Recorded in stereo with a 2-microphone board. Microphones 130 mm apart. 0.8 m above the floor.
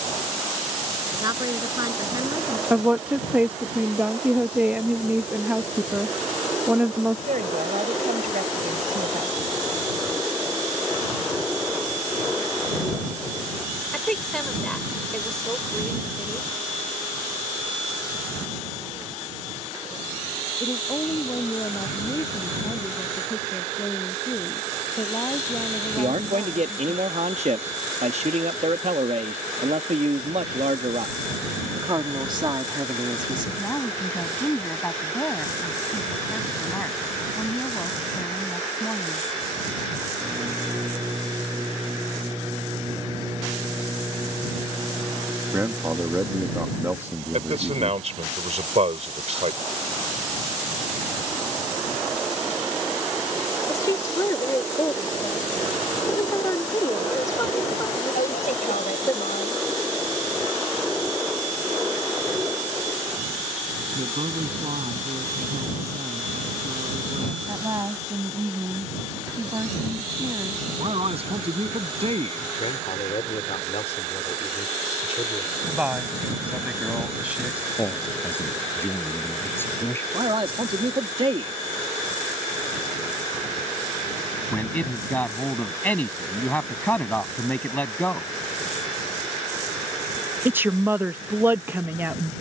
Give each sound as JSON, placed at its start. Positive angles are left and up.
{"t": 1.1, "sound": "a woman speaking", "side_deg": -30}
{"t": 2.7, "sound": "a woman speaking", "side_deg": -10}
{"t": 7.3, "sound": "a woman speaking", "side_deg": -80}
{"t": 13.9, "sound": "a woman speaking", "side_deg": 5}
{"t": 20.6, "sound": "a woman speaking", "side_deg": 25}
{"t": 26.0, "sound": "a man speaking", "side_deg": -60}
{"t": 31.8, "sound": "a woman speaking", "side_deg": -35}
{"t": 33.6, "sound": "a woman speaking", "side_deg": 15}
{"t": 40.2, "sound": "a microwave", "side_deg": -30}
{"t": 45.5, "sound": "a man speaking", "side_deg": -20}
{"t": 47.3, "sound": "a man speaking", "side_deg": -55}
{"t": 53.7, "sound": "a woman speaking", "side_deg": 25}
{"t": 58.1, "sound": "a woman speaking", "side_deg": 75}
{"t": 64.0, "sound": "a woman speaking", "side_deg": -60}
{"t": 67.5, "sound": "a woman speaking", "side_deg": -25}
{"t": 70.8, "sound": "a man speaking", "side_deg": -50}
{"t": 72.6, "sound": "a man speaking", "side_deg": 55}
{"t": 75.7, "sound": "a man speaking", "side_deg": -10}
{"t": 77.8, "sound": "a man speaking", "side_deg": 15}
{"t": 80.1, "sound": "a man speaking", "side_deg": -45}
{"t": 84.5, "sound": "a man speaking", "side_deg": 10}
{"t": 90.5, "sound": "a woman speaking", "side_deg": -15}